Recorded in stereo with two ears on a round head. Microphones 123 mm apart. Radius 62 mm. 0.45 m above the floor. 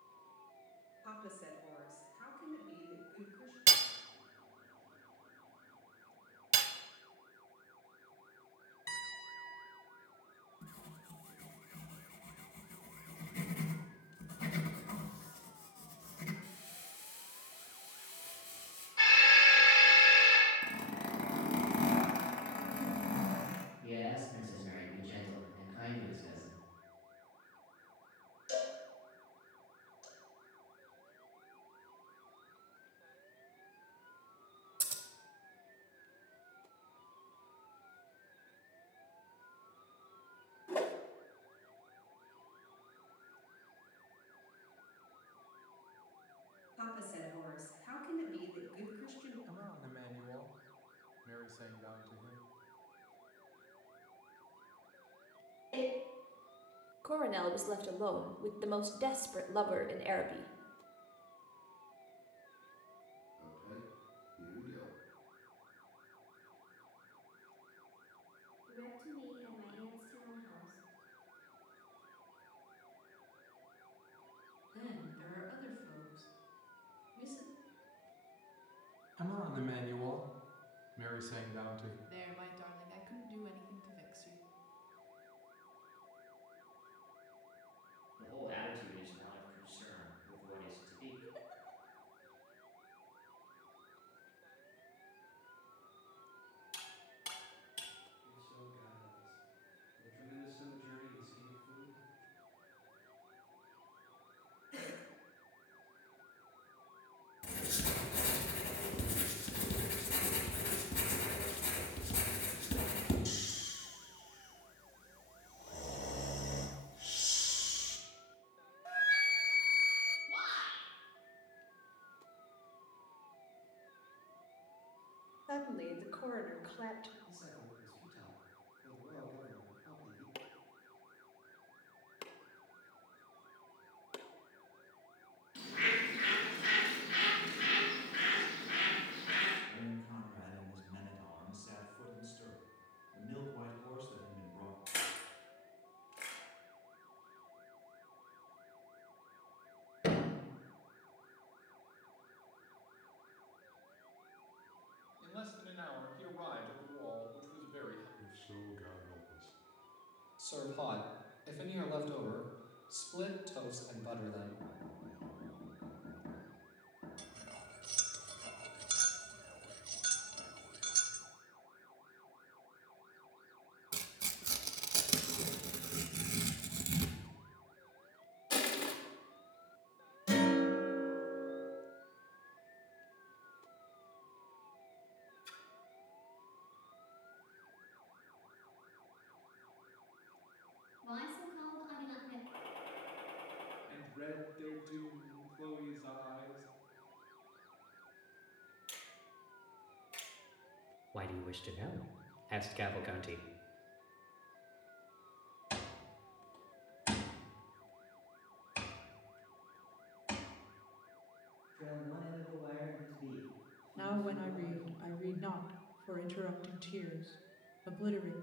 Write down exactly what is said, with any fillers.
Papa, said Horace, how can it be that good Christians... Yes, Princess Mary, be gentle and kind to his cousin. Papa, said Horace, how can it be that good Christian... Come on, Emmanuel, Mary sang down to him. Coronel was left alone with the most desperate lover in Araby. Okay, here we go. Read to me at my aunt's town house. Then there are other folks. Listen. Come on, Emmanuel, Mary sang down to him. There, my darling, I couldn't do anything to vex you. The whole attitude is one of concern with what is to be. If so, guys, the tremendous journey to see the food. Suddenly, the coroner clapped. This effort is futile. The royal government will probably be. Baron Conrad and his men-at-arms sat foot in stirrup. The milk-white horse that had been brought. In less than an hour, he arrived at the wall, which was very heavy. If so, God help us. Serve hot. If any are left over, split, toast, and butter them. Why so cold? I do not know. And red their doom in Chloe's eyes. Why do you wish to know? Asked Cavalcanti. Trailing one end of the wire in his beak. Now when I read, I read not, for interrupting tears, obliterate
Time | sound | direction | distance
1.0 | a woman speaking | 5° left (ahead or behind) | 1.4 m
3.7 | hammering | 50° right (ahead or behind) | 0.7 m
8.9 | a piano | 25° left (ahead or behind) | 1.4 m
10.6 | writing | 80° left | 1.1 m
16.4 | crumpling | 70° left (ahead or behind) | 4.5 m
19.0 | an alarm | 25° left (ahead or behind) | 2 m
20.6 | a zipper | 60° left (ahead or behind) | 1.3 m
23.8 | a man speaking | 65° left (ahead or behind) | 3.5 m
28.5 | a cowbell | 75° left (ahead or behind) | 5 m
34.8 | scissors | 15° right (ahead or behind) | 1.1 m
40.7 | a whoosh | 15° left (ahead or behind) | 0.8 m
46.8 | a woman speaking | 60° left (ahead or behind) | 3.5 m
49.5 | a man speaking | 25° right (ahead or behind) | 0.8 m
55.7 | a door slam | 15° left (ahead or behind) | 2.0 m
57.0 | a woman speaking | 10° right (ahead or behind) | 0.8 m
63.4 | a man speaking | 65° left (ahead or behind) | 3.5 m
68.7 | a woman speaking | 75° left (ahead or behind) | 4.5 m
74.7 | a woman speaking | 70° left (ahead or behind) | 3 m
79.2 | a man speaking | 25° right (ahead or behind) | 1.0 m
82.1 | a woman speaking | 30° right (ahead or behind) | 0.9 m
88.2 | a man speaking | 75° left (ahead or behind) | 4.5 m
91.2 | a giggle | 30° left (ahead or behind) | 1.6 m
96.7 | cutlery clinking | 65° left (ahead or behind) | 2.5 m
98.2 | a man speaking | 75° left (ahead or behind) | 4 m
104.7 | a cough | 75° left (ahead or behind) | 3.5 m
107.4 | writing | 70° left (ahead or behind) | 2 m
113.2 | snoring | 55° left (ahead or behind) | 1.4 m
118.8 | a flute | 20° left (ahead or behind) | 0.6 m
120.3 | a shout | 70° left (ahead or behind) | 4 m
125.5 | a woman speaking | 35° left (ahead or behind) | 1.2 m
127.3 | a man speaking | 60° left (ahead or behind) | 3 m
130.3 | chopping | 40° left (ahead or behind) | 0.6 m
135.6 | a bird | 70° left (ahead or behind) | 3.5 m
139.7 | a man speaking | 50° left (ahead or behind) | 3.5 m
144.9 | crushing | 85° left | 4 m
150.0 | a thud | 85° left | 1.9 m
155.2 | a man speaking | 40° left (ahead or behind) | 1.7 m
158.2 | a man speaking | 10° left (ahead or behind) | 1.0 m
160.4 | a man speaking | 40° left (ahead or behind) | 2 m
164.6 | knocking | 65° left (ahead or behind) | 2.5 m
167.2 | cutlery clinking | 40° right (ahead or behind) | 0.7 m
173.9 | tearing paper | 30° right (ahead or behind) | 0.6 m
178.5 | crushing | 35° left (ahead or behind) | 1.2 m
180.3 | a guitar | 25° left (ahead or behind) | 2 m
185.4 | a splash | 75° left (ahead or behind) | 1.4 m
191.0 | a woman speaking | 70° left (ahead or behind) | 4.5 m
192.5 | a gunshot | 40° left (ahead or behind) | 3 m
193.9 | a woman speaking | 55° left (ahead or behind) | 3 m
198.9 | a finger snap | 15° left (ahead or behind) | 1.1 m
201.1 | a man speaking | centre (ahead or behind) | 0.8 m
205.7 | an alarm clock | 15° left (ahead or behind) | 1.0 m
211.8 | a man speaking | 70° left (ahead or behind) | 4 m
214.0 | a woman speaking | 30° left (ahead or behind) | 0.9 m